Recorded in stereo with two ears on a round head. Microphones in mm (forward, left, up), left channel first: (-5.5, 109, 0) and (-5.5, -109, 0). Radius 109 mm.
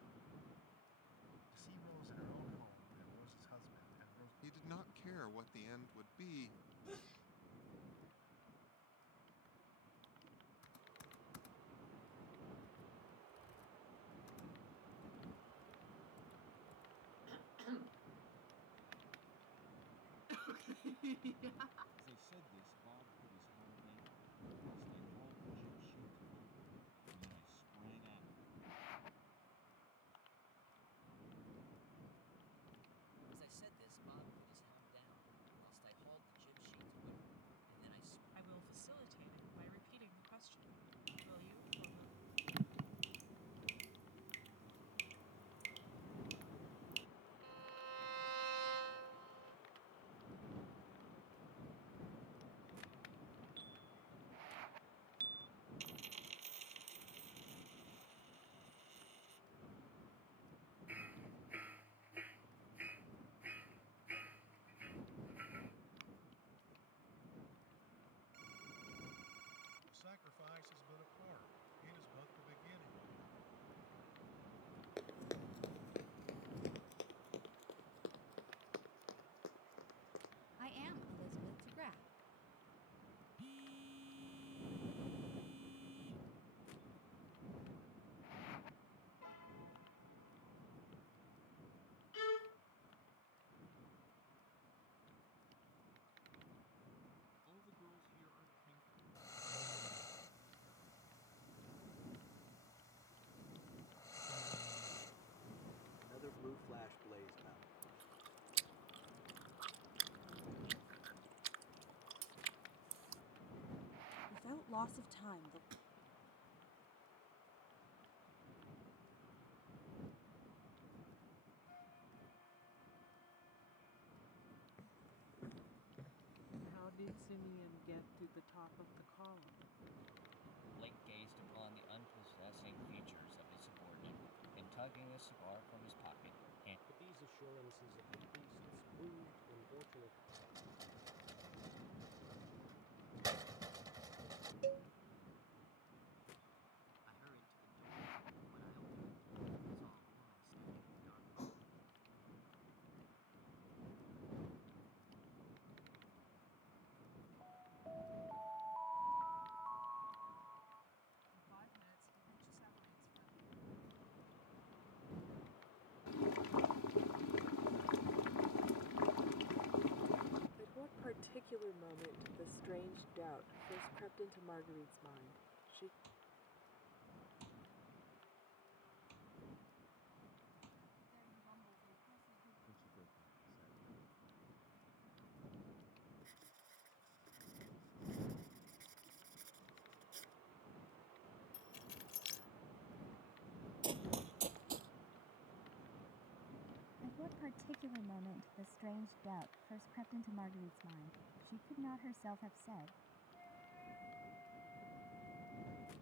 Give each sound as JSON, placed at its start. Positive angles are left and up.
{"t": 1.5, "sound": "a man speaking", "side_deg": 65}
{"t": 4.4, "sound": "a man speaking", "side_deg": 60}
{"t": 6.8, "sound": "a sneeze", "side_deg": 5}
{"t": 10.6, "sound": "typing on a keyboard", "side_deg": 80}
{"t": 17.3, "sound": "a cough", "side_deg": -65}
{"t": 20.3, "sound": "laughter", "side_deg": -70}
{"t": 22.0, "sound": "a man speaking", "side_deg": -30}
{"t": 27.2, "sound": "a thud", "side_deg": -35}
{"t": 33.3, "sound": "a man speaking", "side_deg": -65}
{"t": 38.4, "sound": "a woman speaking", "side_deg": -80}
{"t": 41.1, "sound": "dripping", "side_deg": -30}
{"t": 47.4, "sound": "a violin", "side_deg": -65}
{"t": 53.6, "sound": "a bell", "side_deg": -40}
{"t": 55.8, "sound": "a dropped coin", "side_deg": -30}
{"t": 60.9, "sound": "hammering", "side_deg": -5}
{"t": 66.0, "sound": "tapping", "side_deg": -75}
{"t": 68.3, "sound": "a phone ringing", "side_deg": -80}
{"t": 69.9, "sound": "a man speaking", "side_deg": -45}
{"t": 75.0, "sound": "running footsteps", "side_deg": 0}
{"t": 80.6, "sound": "a woman speaking", "side_deg": -30}
{"t": 83.4, "sound": "a phone buzzing", "side_deg": -30}
{"t": 89.2, "sound": "a piano", "side_deg": 70}
{"t": 92.1, "sound": "a violin", "side_deg": 65}
{"t": 97.4, "sound": "a man speaking", "side_deg": -5}
{"t": 99.2, "sound": "snoring", "side_deg": 15}
{"t": 106.0, "sound": "a man speaking", "side_deg": 10}
{"t": 107.8, "sound": "chewing", "side_deg": -55}
{"t": 112.2, "sound": "cutlery clinking", "side_deg": -55}
{"t": 114.3, "sound": "a woman speaking", "side_deg": 20}
{"t": 115.7, "sound": "a pop", "side_deg": -80}
{"t": 121.7, "sound": "a flute", "side_deg": 35}
{"t": 124.8, "sound": "footsteps", "side_deg": 15}
{"t": 126.6, "sound": "a woman speaking", "side_deg": 70}
{"t": 130.8, "sound": "a man speaking", "side_deg": 25}
{"t": 136.9, "sound": "a man speaking", "side_deg": -30}
{"t": 140.3, "sound": "a rattle", "side_deg": -15}
{"t": 144.6, "sound": "a cowbell", "side_deg": -35}
{"t": 147.1, "sound": "a man speaking", "side_deg": -60}
{"t": 151.4, "sound": "a thud", "side_deg": 25}
{"t": 157.4, "sound": "an alarm", "side_deg": -5}
{"t": 161.3, "sound": "a woman speaking", "side_deg": -70}
{"t": 166.1, "sound": "boiling", "side_deg": 80}
{"t": 170.6, "sound": "a woman speaking", "side_deg": 10}
{"t": 176.0, "sound": "an alarm clock", "side_deg": -75}
{"t": 181.1, "sound": "a woman speaking", "side_deg": -25}
{"t": 182.7, "sound": "a man speaking", "side_deg": 20}
{"t": 186.2, "sound": "writing", "side_deg": -35}
{"t": 191.5, "sound": "keys jangling", "side_deg": 50}
{"t": 193.8, "sound": "running footsteps", "side_deg": -20}
{"t": 197.0, "sound": "a woman speaking", "side_deg": -10}
{"t": 203.3, "sound": "a flute", "side_deg": 10}